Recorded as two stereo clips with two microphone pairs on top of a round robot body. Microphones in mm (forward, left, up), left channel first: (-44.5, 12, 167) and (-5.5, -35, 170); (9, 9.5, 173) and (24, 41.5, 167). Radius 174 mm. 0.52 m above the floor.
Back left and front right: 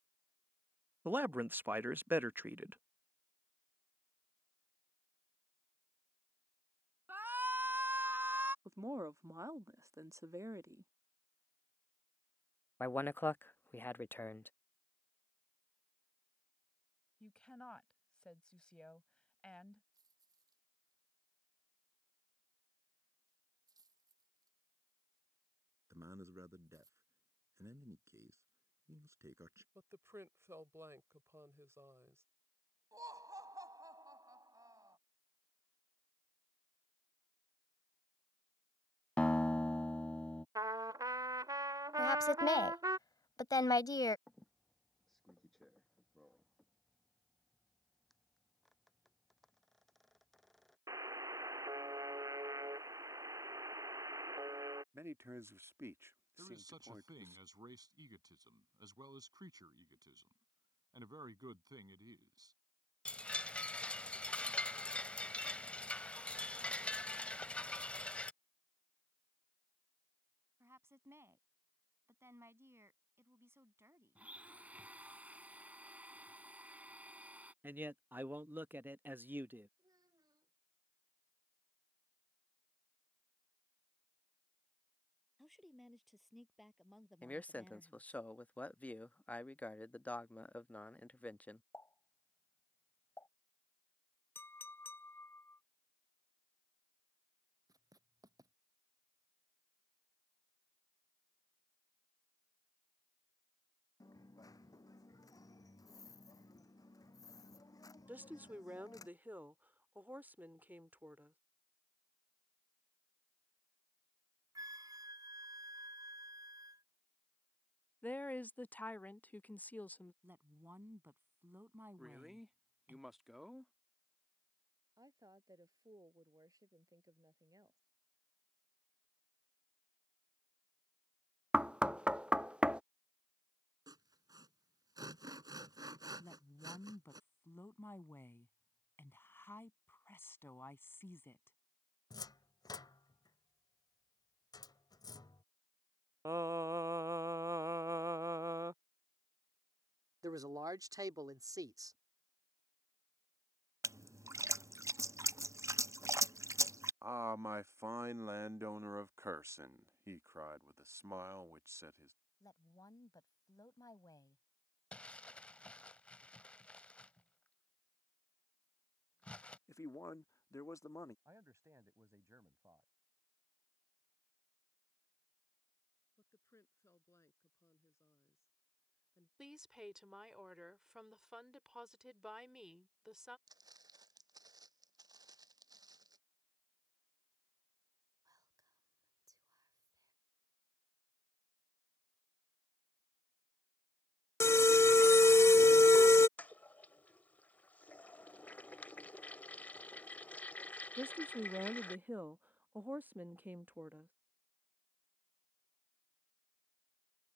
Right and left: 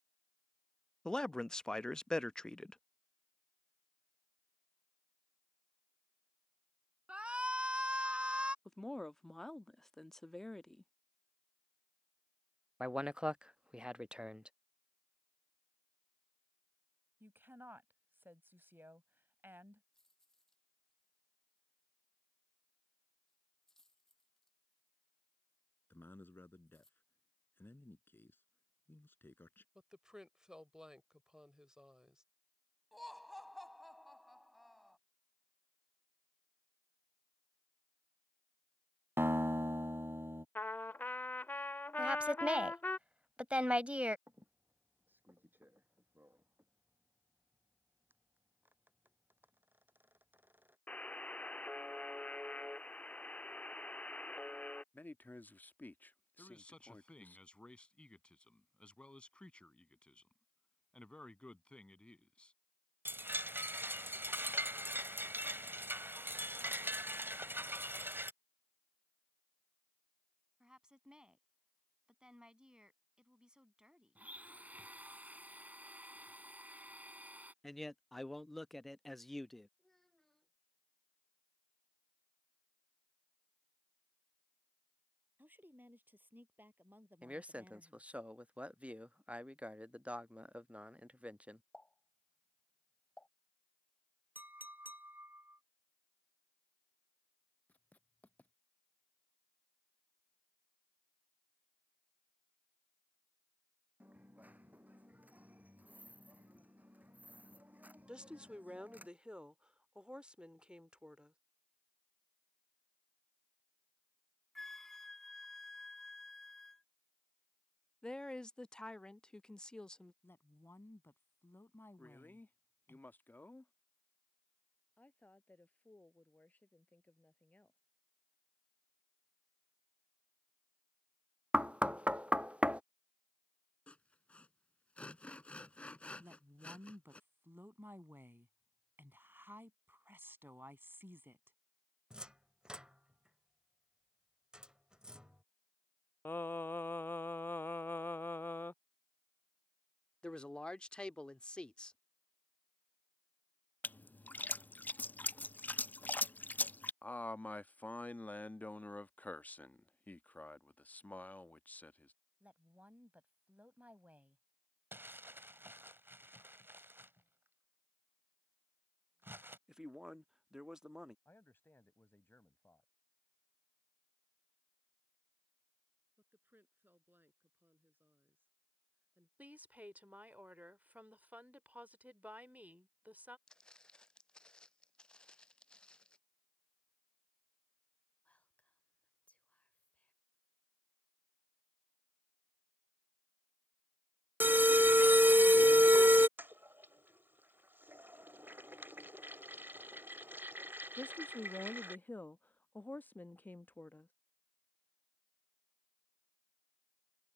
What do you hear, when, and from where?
1.1 s a man speaking: 40° right
7.1 s a shout: 10° left
8.7 s a woman speaking: 30° right
12.8 s a man speaking: 100° left
17.2 s a woman speaking: 55° left
19.9 s keys jangling: 35° right
25.9 s a man speaking: 90° right
29.8 s a woman speaking: straight ahead
32.9 s laughter: 20° right
39.2 s a guitar: 60° left
40.5 s a trumpet: 75° right
42.0 s a woman speaking: 120° left
44.3 s a squeak: 45° left
50.9 s a buzzer: 65° right
54.9 s a man speaking: 85° right
56.4 s a man speaking: 55° right
63.0 s a chime: 60° left
70.6 s a woman speaking: straight ahead
74.2 s a blender: 20° left
77.6 s a man speaking: 15° right
79.8 s a child speaking: 30° right
85.4 s a woman speaking: 40° left
87.2 s a man speaking: 75° left
91.7 s a pop: 175° right
94.3 s a clink: 80° left
97.7 s writing: 65° right
104.0 s a dropped coin: 110° left
108.1 s a woman speaking: 15° left
114.5 s a flute: 30° right
118.0 s a woman speaking: 175° left
120.2 s a woman speaking: 105° right
122.0 s a man speaking: 135° right
125.0 s a woman speaking: 70° right
131.5 s knocking: 25° left
133.9 s sawing: 55° right
136.2 s a woman speaking: 75° left
142.1 s a cupboard door: 135° left
146.2 s singing: 90° right
150.2 s a man speaking: 45° right
153.8 s a splash: 80° right
157.0 s a man speaking: 75° right
162.4 s a woman speaking: 110° left
164.9 s crumpling: 60° left
169.7 s a man speaking: 130° left
171.2 s a man speaking: 90° right
176.2 s a woman speaking: 90° left
179.4 s a woman speaking: 35° left
183.5 s footsteps: 45° right; by 186.2 s 50° right
188.2 s whispering: 65° right
194.4 s an alarm: 85° left
196.4 s a toilet flushing: 65° left
201.0 s a woman speaking: 100° right